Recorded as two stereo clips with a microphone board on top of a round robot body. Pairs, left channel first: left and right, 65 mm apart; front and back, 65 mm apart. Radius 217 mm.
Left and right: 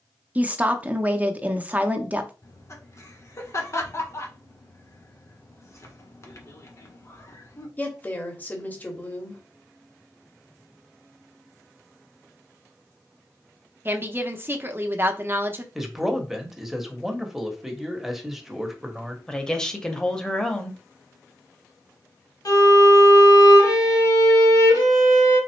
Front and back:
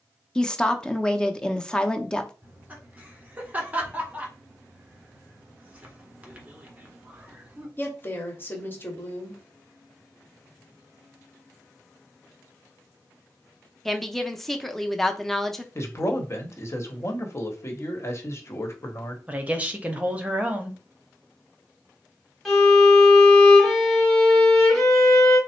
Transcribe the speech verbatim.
He stopped and waited in the silent depths. "Get there," said Mister Bloom. "Can be given secretly without the knowledge of—" "His Broadbent is as wonderful a figure as his George Bernard." "But I guess she can hold her own."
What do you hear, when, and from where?
0.3 s a woman speaking: 60° right, 1.0 m
2.4 s laughter: 115° left, 1.7 m
7.8 s a woman speaking: 40° left, 1.6 m
13.8 s a woman speaking: 85° right, 1.0 m
15.8 s a man speaking: 5° right, 1.5 m
19.3 s a woman speaking: 155° left, 1.1 m
22.4 s a violin: 85° left, 1.9 m